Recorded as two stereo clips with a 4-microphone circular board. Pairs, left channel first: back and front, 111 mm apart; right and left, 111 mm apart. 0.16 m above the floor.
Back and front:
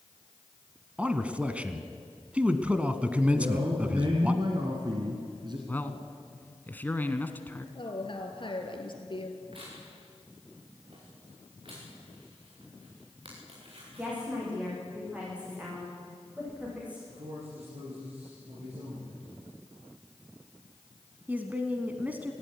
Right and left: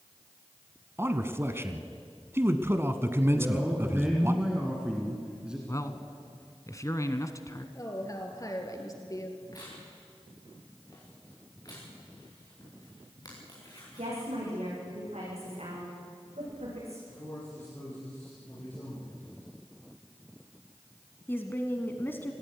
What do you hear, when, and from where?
1.0 s a man speaking: 65° left, 1.1 m
3.3 s a man speaking: 10° left, 2 m
5.7 s a man speaking: 120° right, 1.2 m
7.8 s a woman speaking: 145° right, 2.5 m
9.5 s tearing paper: 35° right, 6.5 m
14.0 s a woman speaking: 80° left, 9.5 m
17.1 s a man speaking: 15° right, 6.5 m
21.3 s a woman speaking: 50° right, 1.2 m